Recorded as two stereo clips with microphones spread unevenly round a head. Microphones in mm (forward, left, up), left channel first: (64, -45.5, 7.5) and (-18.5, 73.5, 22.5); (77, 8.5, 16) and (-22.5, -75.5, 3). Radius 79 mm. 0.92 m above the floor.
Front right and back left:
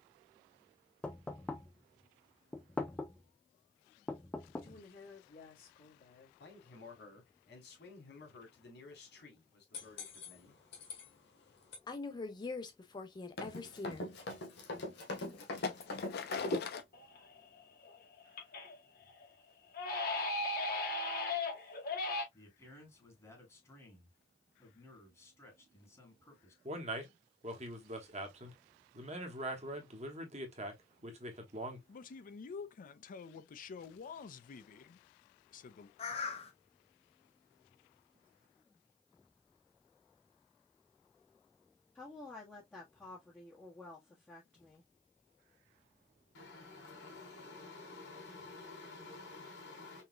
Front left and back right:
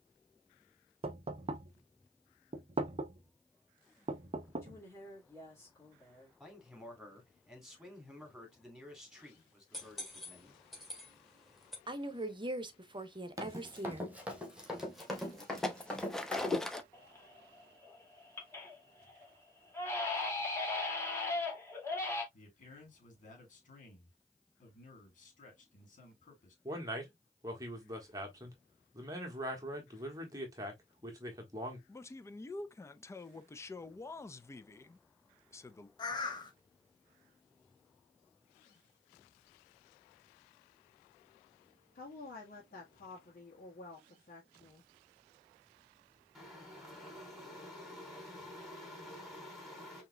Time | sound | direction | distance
1.0 | knocking | 130° right | 0.6 m
4.6 | a woman speaking | 30° right | 2 m
6.4 | a man speaking | 55° right | 2.5 m
9.7 | cutlery clinking | 50° right | 2.0 m
11.9 | a woman speaking | 105° right | 0.9 m
13.4 | running footsteps | 75° right | 1.6 m
15.6 | dishes clattering | 45° right | 0.8 m
16.9 | a baby crying | 30° right | 2.5 m
22.3 | a man speaking | 10° left | 2.5 m
26.6 | a man speaking | 165° left | 1.2 m
31.9 | a man speaking | 30° right | 0.6 m
36.0 | a bird | 5° right | 1.1 m
42.0 | a woman speaking | 25° left | 1.5 m
46.4 | boiling | 50° right | 3 m